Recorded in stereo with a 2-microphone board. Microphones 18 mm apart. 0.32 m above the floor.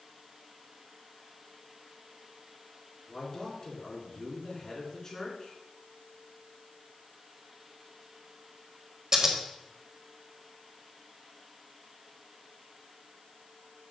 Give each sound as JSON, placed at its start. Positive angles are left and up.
{"t": 3.1, "sound": "a man speaking", "side_deg": 30, "distance_m": 3.5}
{"t": 9.1, "sound": "scissors", "side_deg": -25, "distance_m": 1.7}